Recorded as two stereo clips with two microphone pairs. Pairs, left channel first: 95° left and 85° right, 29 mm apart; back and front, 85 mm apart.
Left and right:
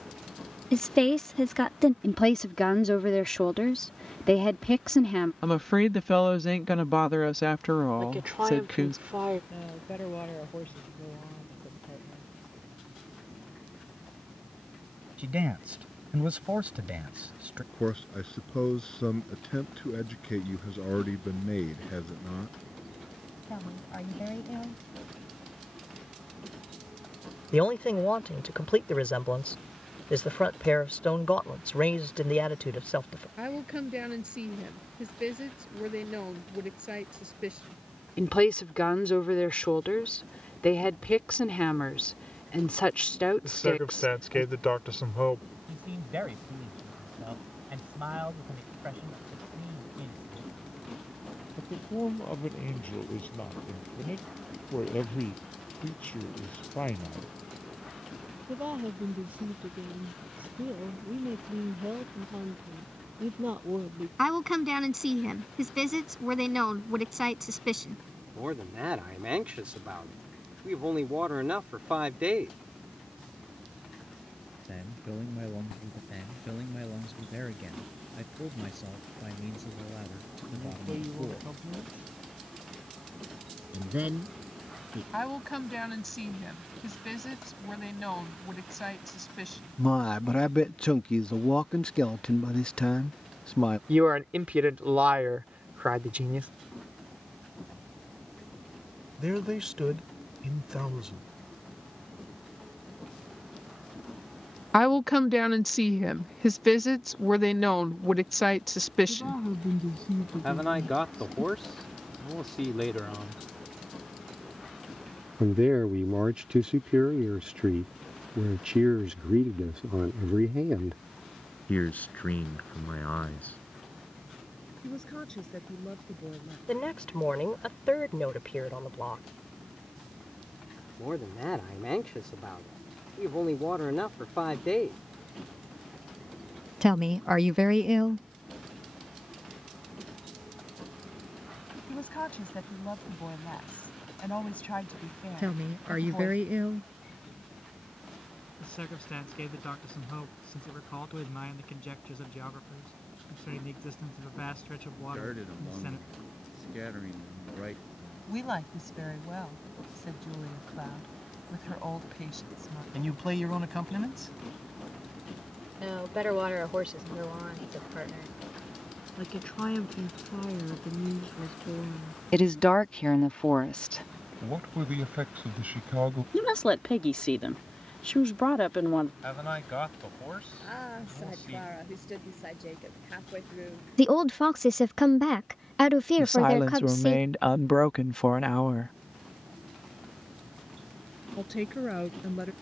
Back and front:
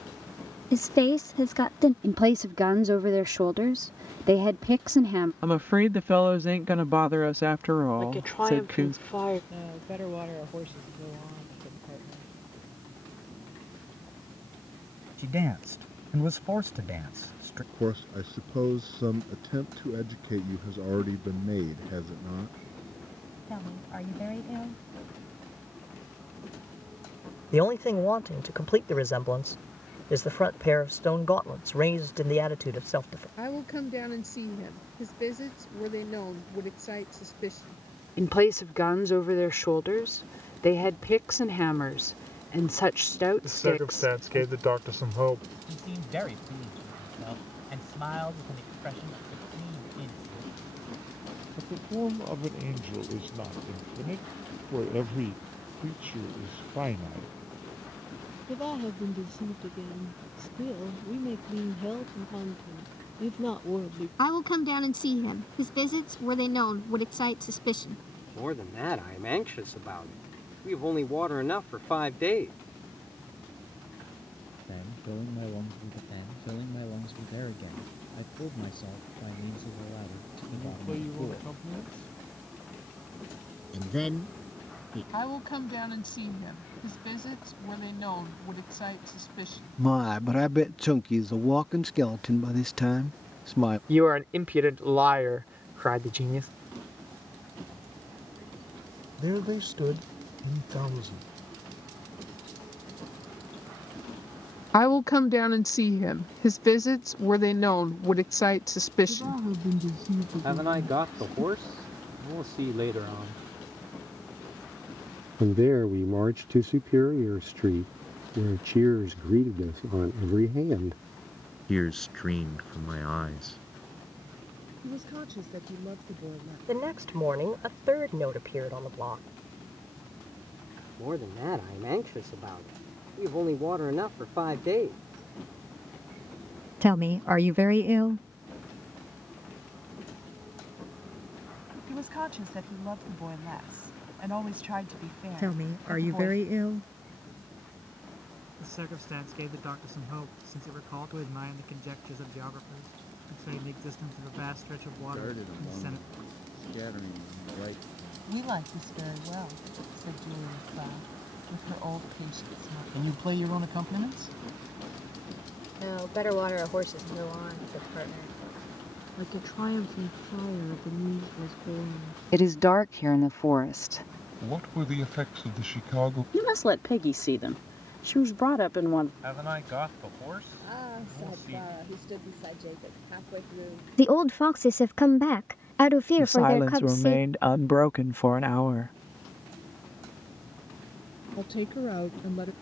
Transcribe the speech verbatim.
His face has got thin. In place of guns over their shoulders, they had picks and hammers. I'm afraid the fellows ain't gonna bother us after all, like a triumphant fire. No, better water our horses and go on, said the partner. She danced, and was forced to dance. Of course, I suppose some attempt to educate you has already been made, has it not? Tell me, are you very ill? The only thing wanting to complete the resemblance is the front pair of stone gauntlets raised in the attitude of self-defense. I will come down and see him. His visits, were they known, would excite suspicion. In place of guns over their shoulders, they had picks and hammers, and such stout sticks. The circumstance gave the doctor some hope. He seemed very pleased with himself, and smiled with an expression of supreme innocence. But the form of an angel is not infinite, for every creature is finite. If I have been deceived again, still, we may glean help and content, if not worldly. I will come down and see him. His visits, were they known, would excite suspicion. More than that, I am anxious about it. We have only water enough for five days. Then, filling my lungs with then, filling my lungs with air again, I pulled myself by means of the ladder to the bottom of the pool. And then he... I will come down and see him. His visits, were they known, would excite suspicion. My, but I bet Chunky is a walking skeleton by this time. Smile. You are an impudent liar, cried the genius. There they stood in thousands. I will come down and see him. His visits, were they known, would excite suspicion. Haven't I got the horse? We'll see later on. From there we marched to Superior Street, where cheers greeted us on every hand. Tears streamed from my eyes. He was conscious that he loved the boy less. The next morning, a third note appeared on the block. More than that, I am anxious about it. We have only water enough for five days. Tell me, are you very ill? He was conscious that he loved the boy less, and always tried to be fair. Tell me, are you very ill? The circumstance gave the doctor some hope, since it recalled to his mind the conjectures of geographers concerning the existence of a vast stretch of water in the center. Scattering right. We like this very well, said Julia Cloud, with her old patient smile. Can you play your own accompaniments? No, better water our horses and go on, said the partner. Like a triumphant fire, the news was born. It is dark here in the forest. What were the effects of the Chicago? You must let Peggy see them. She was brought up in one. Haven't I got the horse? Ah, sighed Clara, who stood beside Jacob, halfway through. The old foxes have come back, out of fear the for their cubs' sake. The silence remained unbroken for an hour. I'll take her out and let her...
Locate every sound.
0.7 s a woman speaking: 145° left; by 1.9 s straight behind
2.0 s a woman speaking: 30° left
5.4 s a woman speaking: 30° left
8.0 s a woman speaking: 110° right
9.5 s a woman speaking: 70° left
15.2 s a man speaking: 55° right
17.7 s a man speaking: 30° left
23.5 s a woman speaking: 105° left
27.5 s a man speaking: 125° left
33.4 s a woman speaking: 135° right
38.2 s a woman speaking: 125° left
43.4 s a man speaking: 50° left
45.7 s a man speaking: 85° right
51.6 s a man speaking: 70° left
58.5 s a woman speaking: 100° right
64.2 s a woman speaking: 165° right
68.3 s a man speaking: 115° right
74.7 s a man speaking: 175° right
76.1 s a man speaking: 175° right
80.5 s a man speaking: 105° right
83.7 s a man speaking: 95° right
85.1 s a woman speaking: straight behind
89.8 s a man speaking: 95° left
93.9 s a man speaking: 65° right
99.2 s a man speaking: 15° right
104.7 s a woman speaking: 175° left
109.1 s a woman speaking: 45° left
110.4 s a man speaking: 15° left
115.4 s a man speaking: 35° right
121.7 s a man speaking: 95° left
124.8 s a woman speaking: 30° left
126.7 s a woman speaking: 50° left
131.0 s a man speaking: 35° left
136.8 s a woman speaking: 25° right
141.9 s a woman speaking: 75° left
145.4 s a woman speaking: 60° right
148.6 s a man speaking: 55° left
155.0 s a man speaking: 160° right
158.3 s a woman speaking: 15° left
162.9 s a man speaking: 5° left
165.8 s a woman speaking: 135° right
169.2 s a woman speaking: 145° left
172.3 s a woman speaking: 135° left
174.4 s a man speaking: 80° right
176.3 s a woman speaking: 140° left
179.2 s a man speaking: 60° left
180.6 s a woman speaking: 15° left
184.0 s a woman speaking: 160° left
186.2 s a woman speaking: 135° left
191.4 s a woman speaking: 175° right